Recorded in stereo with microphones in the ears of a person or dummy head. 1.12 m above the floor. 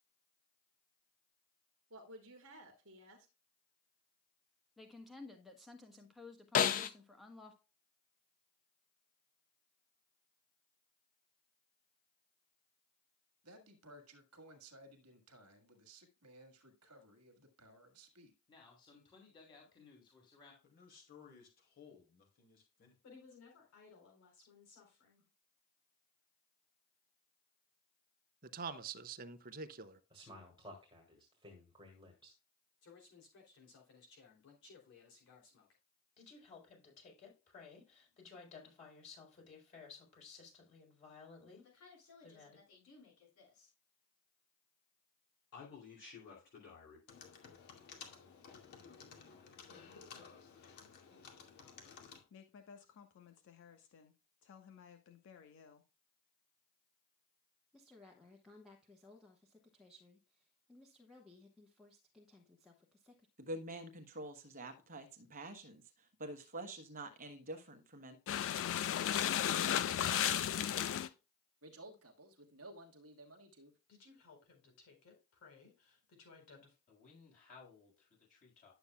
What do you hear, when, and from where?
1.9 s a woman speaking: 70° right (ahead or behind), 1.4 m
4.8 s a woman speaking: centre (ahead or behind), 1.3 m
6.5 s a snare drum: 35° left (ahead or behind), 0.5 m
13.4 s a man speaking: 85° right, 1.7 m
18.5 s a man speaking: 25° left (ahead or behind), 2.5 m
20.6 s a man speaking: 50° left (ahead or behind), 2 m
23.0 s a woman speaking: 70° left (ahead or behind), 4 m
28.4 s a man speaking: 45° right (ahead or behind), 0.5 m
30.1 s a man speaking: 20° right (ahead or behind), 1.7 m
32.8 s a man speaking: 60° left (ahead or behind), 3 m
36.2 s a woman speaking: 40° left (ahead or behind), 4 m
41.6 s a woman speaking: 80° left, 7 m
45.5 s a man speaking: 50° left (ahead or behind), 3 m
47.1 s typing on a keyboard: 60° left (ahead or behind), 2 m
52.3 s a woman speaking: 65° left (ahead or behind), 1.2 m
57.7 s a woman speaking: centre (ahead or behind), 0.9 m
63.4 s a woman speaking: 45° right (ahead or behind), 1.1 m
68.3 s breathing: 65° left (ahead or behind), 0.6 m
71.6 s a man speaking: 70° right (ahead or behind), 1.3 m
73.9 s a woman speaking: 85° left, 4.5 m
76.9 s a man speaking: 45° left (ahead or behind), 5.5 m